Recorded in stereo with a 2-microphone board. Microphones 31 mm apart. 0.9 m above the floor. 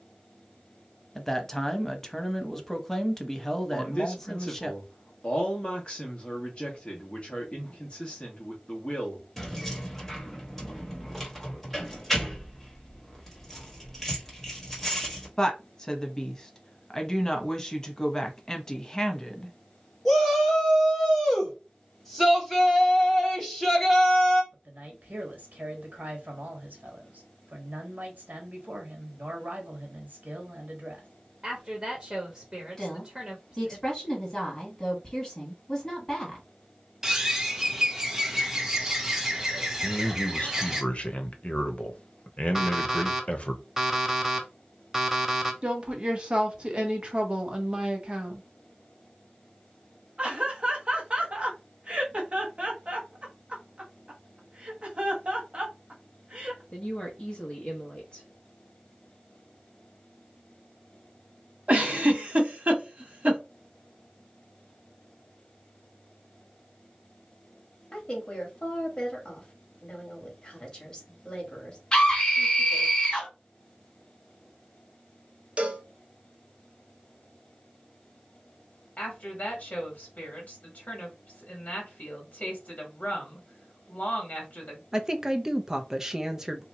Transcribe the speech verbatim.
At that time, a tournament was proclaimed to be held at Mont-Saint-Michel. All maxims are rejected which are inconsistent with the will. But, said the beast, I do not wish you to go back empty-handed. Woo! Sophie Sugar! The knight peerless carried the cry from all his fellows, for none might stand before him, nor rival him in skill and address. After that show of spirits, Still, the turn of... the expression of his eye, though piercing, was not bad. Luigi was feverish and irritable, and made a great effort. Don't put yourself to any trouble on my account. Then you are easily immolate. I think we are far better off knowing only cottagers, laborers, and people. After that show of spirits, the turnips in that field tasted of rum, long after the... I think I do, Papa, she answered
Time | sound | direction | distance
1.1 | a man speaking | 10° left (ahead or behind) | 0.8 m
3.7 | a man speaking | 35° left (ahead or behind) | 1.2 m
9.4 | keys jangling | 10° left (ahead or behind) | 1.4 m
15.4 | a woman speaking | 20° left (ahead or behind) | 0.9 m
20.1 | a shout | 10° left (ahead or behind) | 1.7 m
24.5 | a man speaking | 65° right (ahead or behind) | 1.4 m
31.4 | a woman speaking | 20° right (ahead or behind) | 1.2 m
32.8 | a woman speaking | 15° left (ahead or behind) | 2.0 m
37.0 | a bird | 10° right (ahead or behind) | 0.7 m
39.8 | a man speaking | 45° left (ahead or behind) | 0.7 m
42.5 | an alarm clock | 15° right (ahead or behind) | 0.9 m
45.6 | a woman speaking | 30° right (ahead or behind) | 1.0 m
50.2 | laughter | 40° right (ahead or behind) | 0.9 m
56.7 | a woman speaking | 35° left (ahead or behind) | 1.0 m
61.7 | a giggle | 45° right (ahead or behind) | 1.3 m
67.9 | a woman speaking | 25° left (ahead or behind) | 1.7 m
71.9 | a scream | 25° left (ahead or behind) | 1.7 m
75.6 | a cowbell | 40° right (ahead or behind) | 0.8 m
79.0 | a woman speaking | 50° left (ahead or behind) | 1.5 m
84.9 | a woman speaking | 15° right (ahead or behind) | 0.6 m